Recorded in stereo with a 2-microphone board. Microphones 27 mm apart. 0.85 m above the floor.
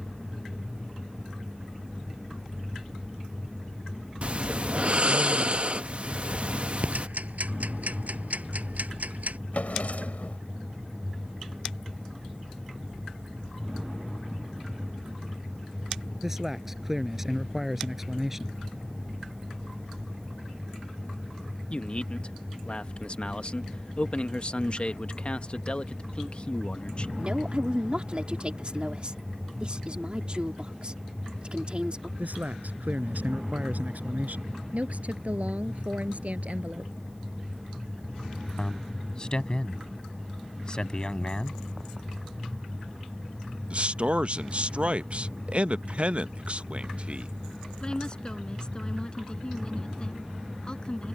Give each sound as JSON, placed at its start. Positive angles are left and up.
{"t": 4.2, "sound": "snoring", "side_deg": -50}
{"t": 6.8, "sound": "ticking", "side_deg": -70}
{"t": 9.5, "sound": "a drawer", "side_deg": 65}
{"t": 16.2, "sound": "a man speaking", "side_deg": -15}
{"t": 21.7, "sound": "a man speaking", "side_deg": 40}
{"t": 27.2, "sound": "a woman speaking", "side_deg": -40}
{"t": 32.2, "sound": "a man speaking", "side_deg": -85}
{"t": 34.7, "sound": "a woman speaking", "side_deg": -60}
{"t": 38.6, "sound": "a man speaking", "side_deg": 30}
{"t": 43.7, "sound": "a man speaking", "side_deg": -45}
{"t": 47.8, "sound": "a woman speaking", "side_deg": 30}